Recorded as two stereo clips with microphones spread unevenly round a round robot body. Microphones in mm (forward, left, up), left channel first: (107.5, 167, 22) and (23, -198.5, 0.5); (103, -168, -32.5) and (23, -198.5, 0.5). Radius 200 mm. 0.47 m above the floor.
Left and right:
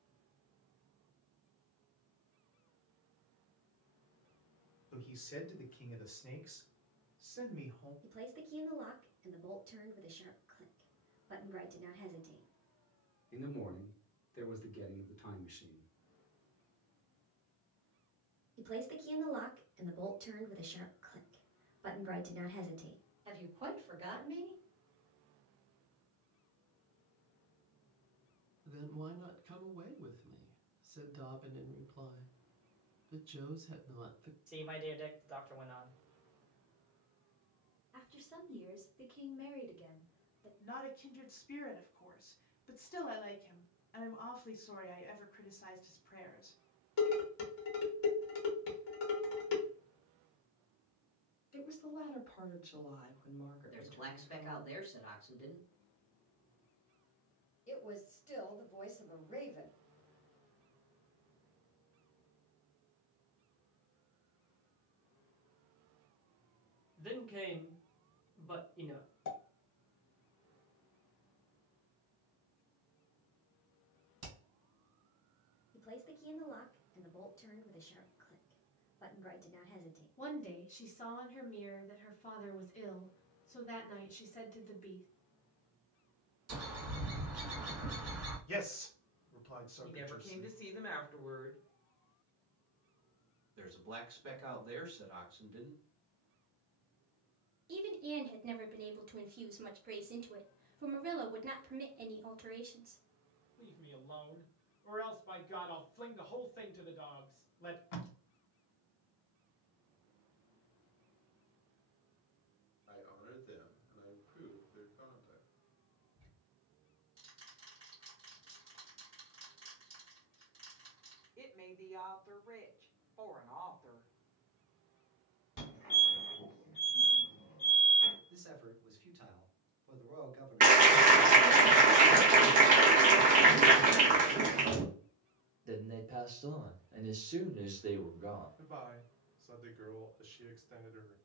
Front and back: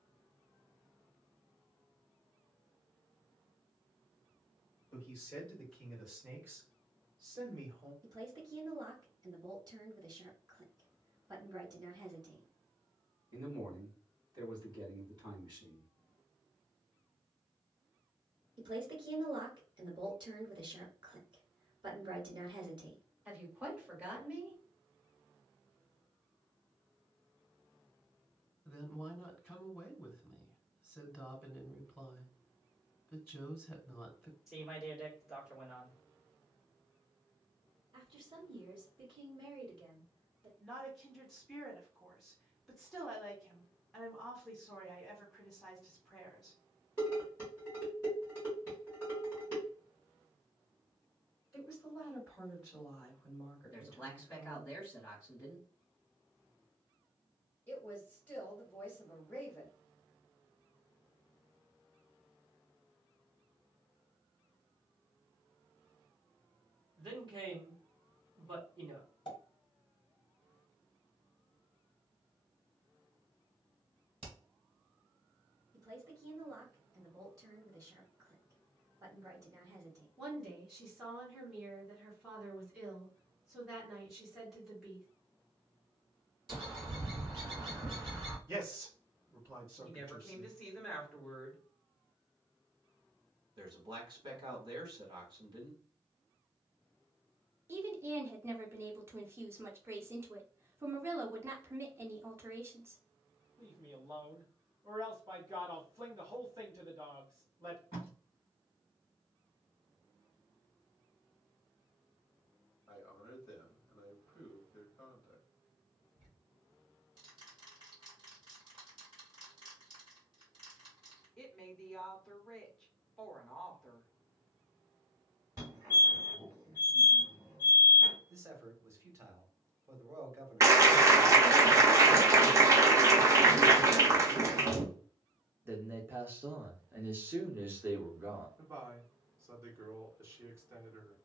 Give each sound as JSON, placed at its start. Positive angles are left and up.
{"t": 4.9, "sound": "a man speaking", "azimuth_deg": 35, "distance_m": 1.1}
{"t": 8.0, "sound": "a woman speaking", "azimuth_deg": -115, "distance_m": 1.4}
{"t": 13.3, "sound": "a man speaking", "azimuth_deg": 145, "distance_m": 1.0}
{"t": 18.6, "sound": "a woman speaking", "azimuth_deg": -135, "distance_m": 1.5}
{"t": 23.2, "sound": "a woman speaking", "azimuth_deg": -50, "distance_m": 1.4}
{"t": 28.6, "sound": "a woman speaking", "azimuth_deg": -45, "distance_m": 1.3}
{"t": 34.5, "sound": "a man speaking", "azimuth_deg": -25, "distance_m": 1.1}
{"t": 37.9, "sound": "a woman speaking", "azimuth_deg": 175, "distance_m": 1.1}
{"t": 40.6, "sound": "a woman speaking", "azimuth_deg": 35, "distance_m": 0.7}
{"t": 47.0, "sound": "dishes clattering", "azimuth_deg": 85, "distance_m": 1.0}
{"t": 51.5, "sound": "a woman speaking", "azimuth_deg": 75, "distance_m": 1.5}
{"t": 53.7, "sound": "a man speaking", "azimuth_deg": 30, "distance_m": 1.4}
{"t": 57.7, "sound": "a woman speaking", "azimuth_deg": 10, "distance_m": 1.1}
{"t": 67.0, "sound": "a man speaking", "azimuth_deg": 175, "distance_m": 0.9}
{"t": 69.2, "sound": "a pop", "azimuth_deg": 50, "distance_m": 1.2}
{"t": 74.2, "sound": "hammering", "azimuth_deg": -155, "distance_m": 1.3}
{"t": 75.7, "sound": "a woman speaking", "azimuth_deg": 155, "distance_m": 0.7}
{"t": 80.2, "sound": "a woman speaking", "azimuth_deg": 35, "distance_m": 1.0}
{"t": 86.5, "sound": "a bird", "azimuth_deg": -125, "distance_m": 1.5}
{"t": 88.5, "sound": "a man speaking", "azimuth_deg": 115, "distance_m": 0.9}
{"t": 89.8, "sound": "a woman speaking", "azimuth_deg": -10, "distance_m": 1.1}
{"t": 93.6, "sound": "a man speaking", "azimuth_deg": -120, "distance_m": 1.3}
{"t": 97.7, "sound": "a woman speaking", "azimuth_deg": -80, "distance_m": 0.8}
{"t": 103.6, "sound": "a man speaking", "azimuth_deg": 130, "distance_m": 0.9}
{"t": 107.9, "sound": "tape being pulled", "azimuth_deg": 90, "distance_m": 0.8}
{"t": 112.9, "sound": "a man speaking", "azimuth_deg": 25, "distance_m": 1.2}
{"t": 116.2, "sound": "ticking", "azimuth_deg": -165, "distance_m": 1.5}
{"t": 121.4, "sound": "a woman speaking", "azimuth_deg": -25, "distance_m": 0.9}
{"t": 125.6, "sound": "a fire alarm", "azimuth_deg": 130, "distance_m": 2.0}
{"t": 128.3, "sound": "a man speaking", "azimuth_deg": -85, "distance_m": 1.0}
{"t": 130.6, "sound": "a clap", "azimuth_deg": -95, "distance_m": 0.5}
{"t": 135.7, "sound": "a man speaking", "azimuth_deg": -70, "distance_m": 0.7}
{"t": 138.6, "sound": "a man speaking", "azimuth_deg": -85, "distance_m": 0.8}